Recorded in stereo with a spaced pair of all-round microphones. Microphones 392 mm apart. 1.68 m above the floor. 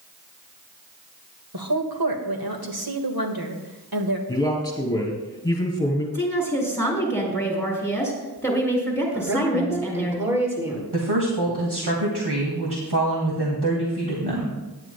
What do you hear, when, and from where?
1.5 s a woman speaking: 65° right (ahead or behind), 1.6 m
4.3 s a man speaking: 10° left (ahead or behind), 3 m
6.1 s a woman speaking: 5° left (ahead or behind), 3 m
9.1 s a woman speaking: 5° right (ahead or behind), 3.5 m
10.9 s a woman speaking: 75° right (ahead or behind), 2.0 m